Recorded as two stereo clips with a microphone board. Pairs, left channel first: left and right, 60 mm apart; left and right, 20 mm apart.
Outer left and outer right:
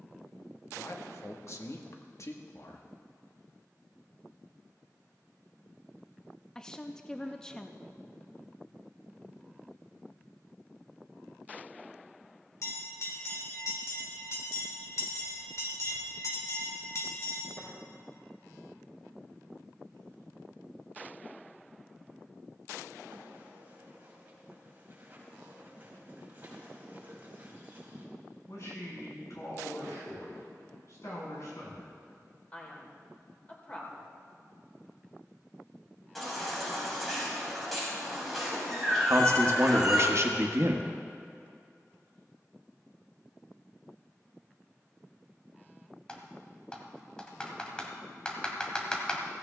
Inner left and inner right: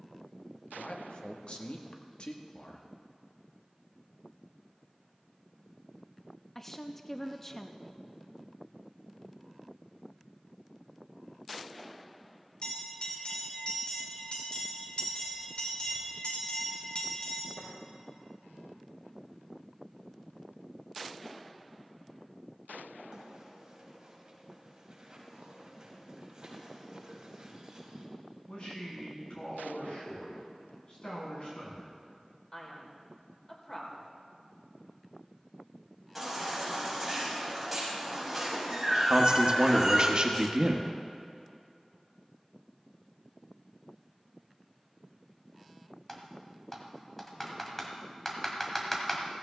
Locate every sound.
0.8 s a man speaking: 55° left (ahead or behind), 1.5 m
6.5 s a woman speaking: 10° left (ahead or behind), 0.6 m
12.6 s a bell: 50° left (ahead or behind), 2.5 m
17.6 s tapping: 25° right (ahead or behind), 5 m
23.1 s a bird: 30° right (ahead or behind), 3 m
28.5 s a man speaking: 60° left (ahead or behind), 5.5 m
32.5 s a man speaking: 25° left (ahead or behind), 3 m
36.1 s a baby crying: centre (ahead or behind), 4.5 m
39.1 s a man speaking: 50° right (ahead or behind), 1.3 m
46.1 s typing on a keyboard: 15° left (ahead or behind), 1.6 m